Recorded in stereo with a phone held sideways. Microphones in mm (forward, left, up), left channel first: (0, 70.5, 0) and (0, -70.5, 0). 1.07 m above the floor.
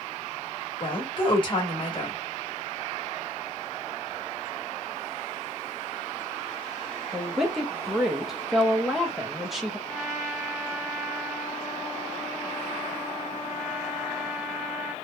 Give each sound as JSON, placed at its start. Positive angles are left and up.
{"t": 0.8, "sound": "a woman speaking", "side_deg": 40, "distance_m": 1.2}
{"t": 7.1, "sound": "a woman speaking", "side_deg": 0, "distance_m": 0.5}
{"t": 9.9, "sound": "a trumpet", "side_deg": 15, "distance_m": 1.5}